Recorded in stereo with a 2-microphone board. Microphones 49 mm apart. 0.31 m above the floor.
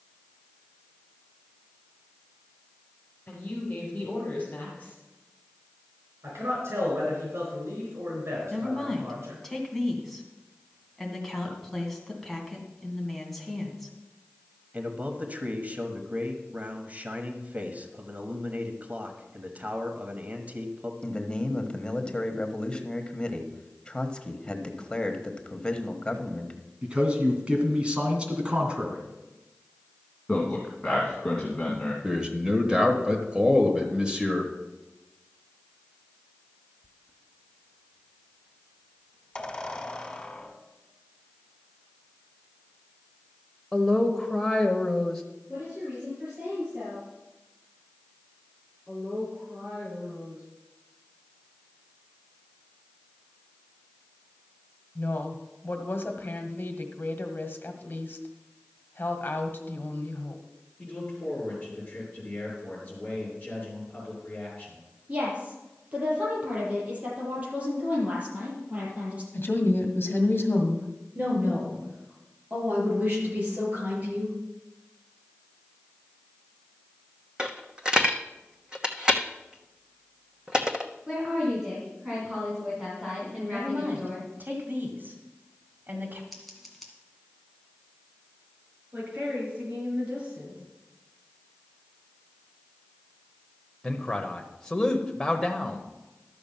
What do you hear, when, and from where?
3.3 s a woman speaking: 35° left (ahead or behind), 4 m
6.2 s a man speaking: 70° right (ahead or behind), 4 m
8.5 s a woman speaking: 5° left (ahead or behind), 2.5 m
14.7 s a man speaking: 35° right (ahead or behind), 1.3 m
21.0 s a man speaking: 20° left (ahead or behind), 1.1 m
26.8 s a man speaking: 25° right (ahead or behind), 2.5 m
30.3 s a man speaking: 15° left (ahead or behind), 2.5 m
32.0 s a man speaking: 20° right (ahead or behind), 1.5 m
36.8 s a squeak: 20° left (ahead or behind), 1.4 m
43.7 s a woman speaking: 5° left (ahead or behind), 0.9 m
45.5 s a woman speaking: 30° right (ahead or behind), 6.5 m
48.9 s a woman speaking: 30° right (ahead or behind), 4.5 m
55.0 s a woman speaking: 50° left (ahead or behind), 1.4 m
60.8 s a man speaking: 20° left (ahead or behind), 5 m
65.1 s a woman speaking: 30° right (ahead or behind), 6.5 m
69.3 s a woman speaking: 55° left (ahead or behind), 1.7 m
71.2 s a woman speaking: 35° right (ahead or behind), 6.5 m
77.4 s a dropped coin: 20° right (ahead or behind), 1.0 m
81.1 s a woman speaking: 15° right (ahead or behind), 3 m
83.5 s a woman speaking: 45° right (ahead or behind), 2 m
86.3 s scissors: centre (ahead or behind), 2.0 m
88.9 s a woman speaking: 30° right (ahead or behind), 6 m
93.8 s a man speaking: 15° left (ahead or behind), 0.9 m